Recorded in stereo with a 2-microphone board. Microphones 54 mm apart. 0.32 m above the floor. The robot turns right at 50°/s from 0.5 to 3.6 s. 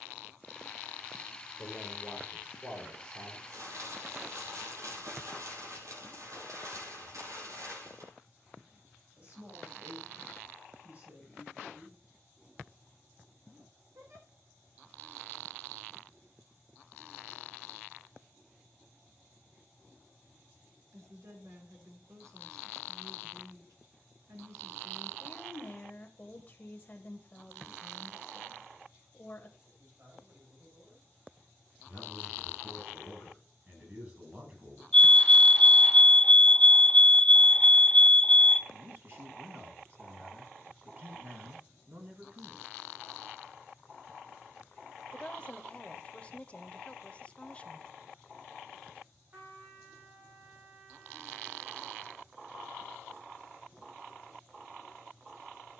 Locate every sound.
1.6 s a man speaking: 165° left, 6 m; by 3.4 s 110° right, 6 m
3.5 s crumpling: 85° right, 5.5 m; by 8.1 s 80° right, 5.5 m
9.2 s a woman speaking: 30° right (ahead or behind), 8 m
13.9 s a giggle: 85° right, 3.5 m
20.9 s a woman speaking: 75° right (ahead or behind), 5 m
25.2 s a woman speaking: 35° left (ahead or behind), 1.4 m
29.6 s a man speaking: 70° right (ahead or behind), 8 m
31.9 s a man speaking: 25° right (ahead or behind), 10 m
34.9 s a fire alarm: 15° left (ahead or behind), 1.9 m
38.7 s a man speaking: 45° right (ahead or behind), 3.5 m
45.1 s a woman speaking: 20° left (ahead or behind), 1.0 m
49.3 s a trumpet: 45° right (ahead or behind), 9.5 m